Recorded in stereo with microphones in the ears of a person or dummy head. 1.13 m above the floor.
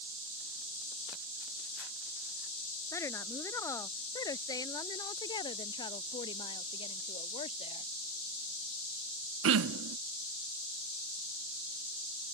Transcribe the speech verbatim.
Better not move at all. Better stay in London altogether than travel forty miles to get into a worse air.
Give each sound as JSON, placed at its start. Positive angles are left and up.
{"t": 2.9, "sound": "a woman speaking", "side_deg": 20}
{"t": 9.4, "sound": "throat clearing", "side_deg": -70}